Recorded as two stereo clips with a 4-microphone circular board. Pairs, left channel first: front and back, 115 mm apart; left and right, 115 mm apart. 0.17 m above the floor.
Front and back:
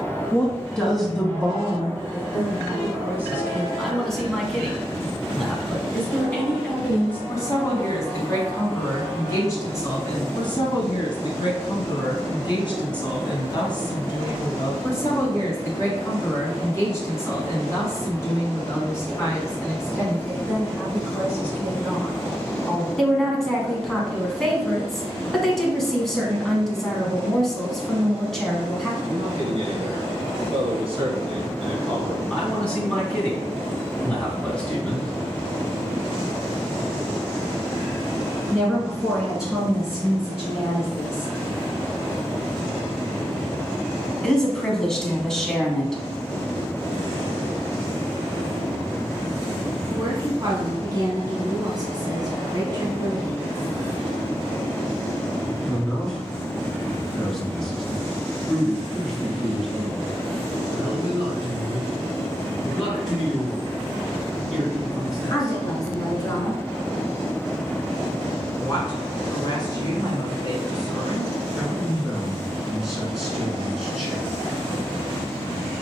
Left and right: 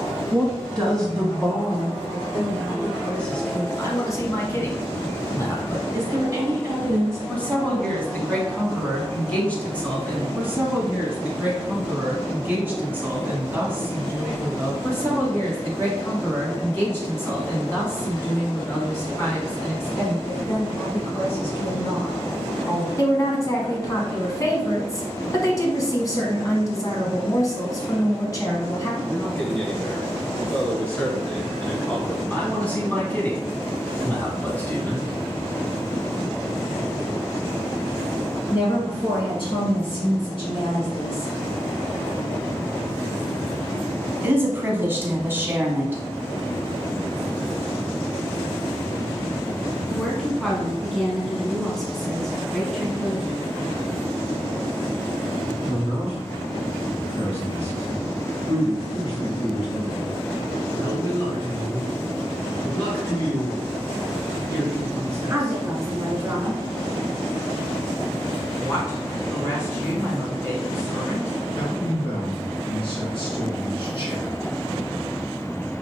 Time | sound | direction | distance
0.3 | a woman speaking | 5° left | 1.4 m
2.1 | a woman speaking | 150° left | 1.3 m
3.8 | a man speaking | 80° left | 1.1 m
5.9 | a woman speaking | 60° right | 1.7 m
7.3 | a woman speaking | 25° left | 1.6 m
10.3 | a woman speaking | 20° right | 1.6 m
14.8 | a woman speaking | 35° left | 1.9 m
20.3 | a woman speaking | 105° left | 2.0 m
23.0 | a woman speaking | 85° left | 1.2 m
29.0 | a man speaking | 160° left | 1.9 m
32.3 | a man speaking | 50° left | 1.5 m
38.5 | a woman speaking | 95° left | 2 m
44.2 | a woman speaking | 75° right | 1.1 m
49.9 | a woman speaking | 175° left | 1.3 m
55.6 | a man speaking | 85° left | 2 m
60.7 | a man speaking | 85° left | 1.7 m
65.3 | a woman speaking | 35° right | 1.4 m
68.6 | a woman speaking | 35° left | 1.8 m
71.5 | a man speaking | 95° left | 1.9 m